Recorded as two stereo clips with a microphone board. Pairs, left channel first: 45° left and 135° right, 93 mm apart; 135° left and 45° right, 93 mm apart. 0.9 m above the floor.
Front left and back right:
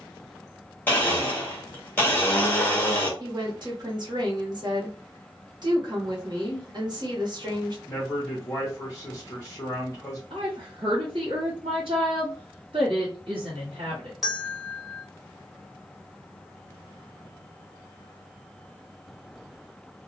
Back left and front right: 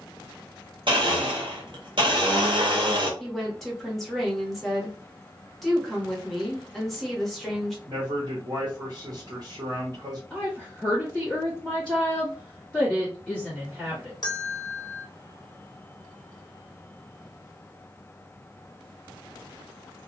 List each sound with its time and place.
0.9 s a blender: 25° right, 0.9 m
3.2 s a woman speaking: 140° right, 1.1 m
7.9 s a man speaking: 15° right, 0.9 m
10.3 s a woman speaking: 140° right, 1.2 m
14.2 s a bell: 140° left, 0.8 m